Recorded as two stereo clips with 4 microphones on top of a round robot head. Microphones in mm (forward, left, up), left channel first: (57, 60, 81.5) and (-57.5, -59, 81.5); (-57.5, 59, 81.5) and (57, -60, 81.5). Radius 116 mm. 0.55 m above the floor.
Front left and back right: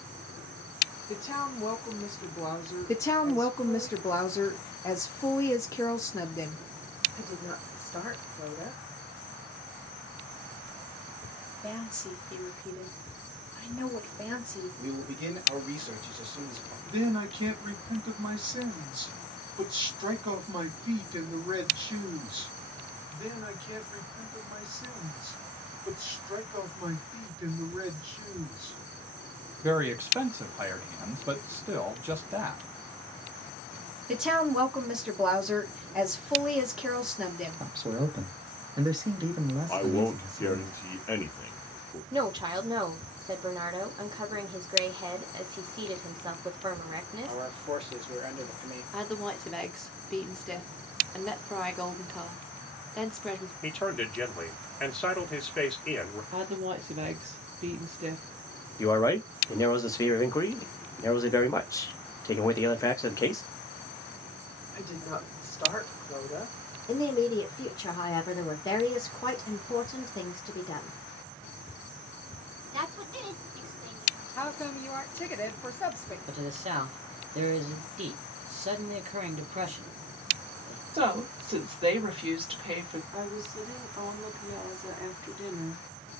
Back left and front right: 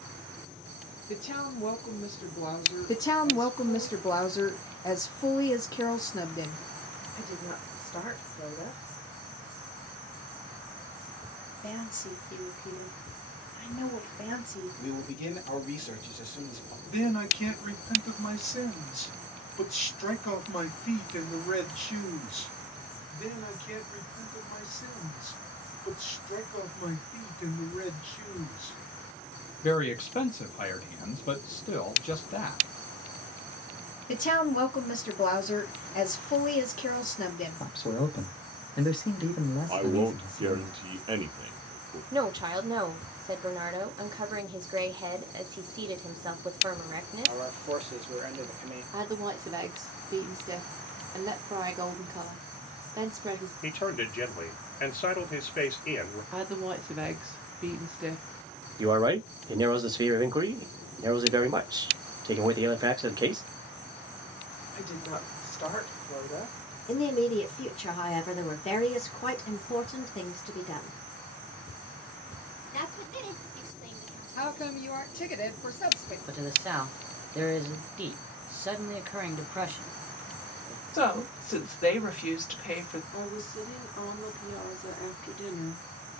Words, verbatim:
The town welcomed Mister Blouser. The town welcomed Mister Blouser as fully as Carol snubbed him. I did not start, Rhoda. Fancy, he repeated. I know what fancy. We will begin our researches as soon as possible. Then I can't repent of my sins, but strike off my feet in the red shoes. Then I can't repent of my sins, but strike off my feet in the red shoes. Very expensive hired hands, but still just that. The town welcomed Mister Blouser as fully as Carol snubbed him. Shops were open, and there seemed even less I won't guarantee anything. No, child, no, said Bernardo, uncovering his grey head as he seated himself with firm erectness. Our forces were under the command. Add the whites of eggs, beaten stiff, and let fry a golden colour. Then spread with... He turned it gently and sidled his face in with... Add the whites of eggs, beaten stiff. You are right. It narrows the sphere of inquiry. It narrows it very much. Taking away the other facts of the case. I did not start, Clodagh. In the immediate future, however, there were various quite important things to be done. That's what did it, explained the detective. How come you aren't ticketed for subspace? But to the south, there is a deep, suddenly occurring depression. So, since they refused to pay for... I was sitting on the piazza after dinner,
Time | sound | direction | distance
1.1 | a woman speaking | 115° left | 0.9 m
2.9 | a woman speaking | 95° left | 0.6 m
7.2 | a woman speaking | 105° left | 1.3 m
11.6 | a woman speaking | 125° left | 1.5 m
14.8 | a man speaking | 165° left | 1.7 m
16.9 | a man speaking | 170° left | 1.7 m
23.1 | a man speaking | 165° left | 2.0 m
29.6 | a man speaking | 155° left | 0.8 m
34.1 | a woman speaking | 140° left | 1.1 m
37.6 | a man speaking | 175° left | 1.0 m
39.7 | a man speaking | 15° right | 0.7 m
42.1 | a woman speaking | 90° right | 0.8 m
47.3 | a man speaking | 90° right | 1.0 m
48.9 | a woman speaking | 35° right | 0.9 m
53.6 | a man speaking | 130° left | 1.2 m
56.3 | a woman speaking | 125° right | 0.7 m
58.8 | a man speaking | 5° right | 0.7 m
64.7 | a woman speaking | 115° left | 1.5 m
66.9 | a woman speaking | 105° left | 0.9 m
72.7 | a woman speaking | 165° left | 2 m
74.3 | a woman speaking | 120° left | 0.9 m
76.3 | a man speaking | 120° right | 0.9 m
80.9 | a woman speaking | 170° left | 1.5 m
83.1 | a woman speaking | 165° left | 2.0 m